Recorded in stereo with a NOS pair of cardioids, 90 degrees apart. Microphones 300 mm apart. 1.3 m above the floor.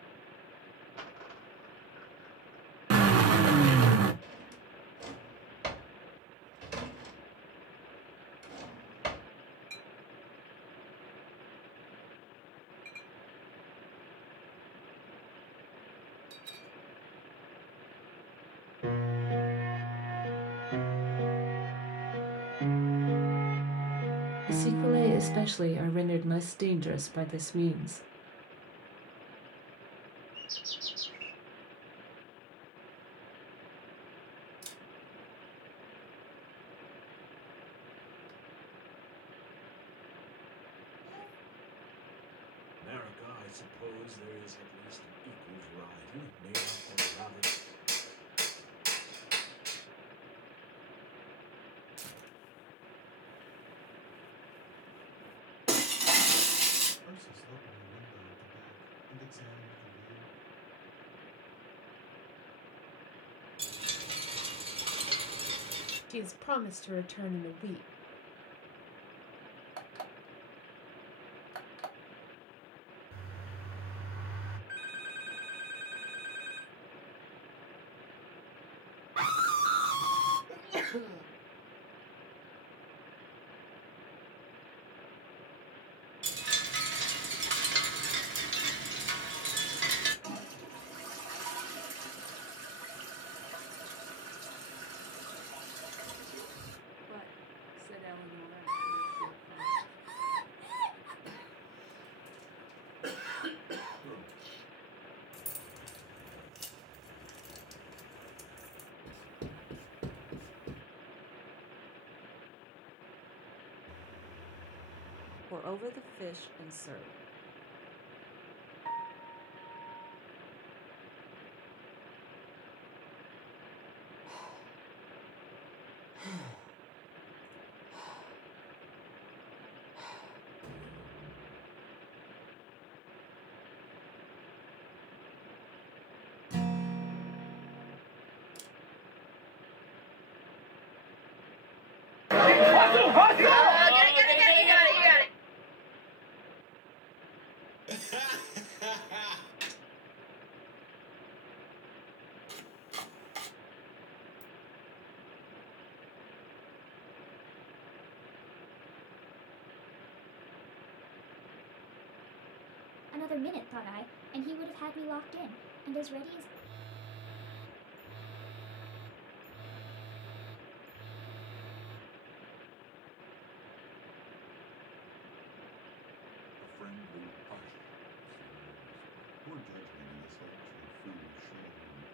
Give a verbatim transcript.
The sequelae especially are rendered less dangerous by this means. America, I suppose there is at least an equal variety, native and rabbit. Persis opened the window at the back and examined the view. She has promised to return in a week. Pour over the fish and serve. Another minute, thought I, and he would have had me locked in, and as ready as... A friendly hush. Poor judgment in this actually foolish shade.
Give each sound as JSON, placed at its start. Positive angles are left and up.
{"t": 1.0, "sound": "a dropped coin", "azimuth_deg": -65, "distance_m": 1.7}
{"t": 2.9, "sound": "a drill", "azimuth_deg": -55, "distance_m": 0.7}
{"t": 4.2, "sound": "a drawer", "azimuth_deg": -35, "distance_m": 1.4}
{"t": 9.7, "sound": "a clink", "azimuth_deg": -70, "distance_m": 1.7}
{"t": 16.3, "sound": "a bell", "azimuth_deg": -65, "distance_m": 0.8}
{"t": 18.8, "sound": "a piano", "azimuth_deg": -45, "distance_m": 1.2}
{"t": 24.5, "sound": "a woman speaking", "azimuth_deg": -40, "distance_m": 1.0}
{"t": 30.3, "sound": "a bird", "azimuth_deg": -45, "distance_m": 1.4}
{"t": 34.6, "sound": "a camera shutter", "azimuth_deg": -30, "distance_m": 1.2}
{"t": 41.0, "sound": "a child speaking", "azimuth_deg": -45, "distance_m": 1.3}
{"t": 42.8, "sound": "a man speaking", "azimuth_deg": -45, "distance_m": 1.4}
{"t": 46.5, "sound": "hammering", "azimuth_deg": -30, "distance_m": 1.0}
{"t": 52.0, "sound": "tearing paper", "azimuth_deg": -60, "distance_m": 0.7}
{"t": 55.7, "sound": "breaking glass", "azimuth_deg": -20, "distance_m": 1.3}
{"t": 57.0, "sound": "a man speaking", "azimuth_deg": -55, "distance_m": 1.7}
{"t": 63.6, "sound": "a chime", "azimuth_deg": -20, "distance_m": 0.7}
{"t": 66.1, "sound": "a woman speaking", "azimuth_deg": 25, "distance_m": 0.5}
{"t": 69.8, "sound": "an alarm clock", "azimuth_deg": -55, "distance_m": 1.1}
{"t": 73.1, "sound": "a bird", "azimuth_deg": -50, "distance_m": 1.5}
{"t": 74.7, "sound": "a phone ringing", "azimuth_deg": -65, "distance_m": 1.7}
{"t": 79.2, "sound": "a scream", "azimuth_deg": -35, "distance_m": 0.8}
{"t": 80.5, "sound": "a sneeze", "azimuth_deg": -25, "distance_m": 1.2}
{"t": 86.2, "sound": "a chime", "azimuth_deg": -45, "distance_m": 0.8}
{"t": 90.2, "sound": "a toilet flushing", "azimuth_deg": -60, "distance_m": 1.1}
{"t": 97.1, "sound": "a woman speaking", "azimuth_deg": -40, "distance_m": 0.8}
{"t": 98.7, "sound": "a scream", "azimuth_deg": -40, "distance_m": 1.4}
{"t": 101.2, "sound": "a cough", "azimuth_deg": -35, "distance_m": 1.4}
{"t": 105.3, "sound": "keys jangling", "azimuth_deg": 0, "distance_m": 0.8}
{"t": 109.0, "sound": "writing", "azimuth_deg": -55, "distance_m": 1.5}
{"t": 113.9, "sound": "a bird", "azimuth_deg": -40, "distance_m": 1.5}
{"t": 115.5, "sound": "a woman speaking", "azimuth_deg": -5, "distance_m": 0.5}
{"t": 118.8, "sound": "a piano", "azimuth_deg": -55, "distance_m": 1.1}
{"t": 124.3, "sound": "breathing", "azimuth_deg": -5, "distance_m": 0.5}
{"t": 130.6, "sound": "an explosion", "azimuth_deg": -50, "distance_m": 1.4}
{"t": 136.5, "sound": "a guitar", "azimuth_deg": -35, "distance_m": 1.6}
{"t": 138.6, "sound": "a camera shutter", "azimuth_deg": -40, "distance_m": 0.6}
{"t": 142.3, "sound": "a shout", "azimuth_deg": -10, "distance_m": 0.7}
{"t": 147.9, "sound": "laughter", "azimuth_deg": -25, "distance_m": 0.8}
{"t": 149.6, "sound": "a gunshot", "azimuth_deg": -25, "distance_m": 1.5}
{"t": 152.5, "sound": "chopping", "azimuth_deg": -20, "distance_m": 0.6}
{"t": 154.4, "sound": "a ringtone", "azimuth_deg": -40, "distance_m": 1.5}
{"t": 163.1, "sound": "a woman speaking", "azimuth_deg": -60, "distance_m": 0.7}
{"t": 166.6, "sound": "a phone buzzing", "azimuth_deg": -40, "distance_m": 0.7}
{"t": 176.6, "sound": "a man speaking", "azimuth_deg": -55, "distance_m": 1.3}
{"t": 179.4, "sound": "a man speaking", "azimuth_deg": -65, "distance_m": 1.0}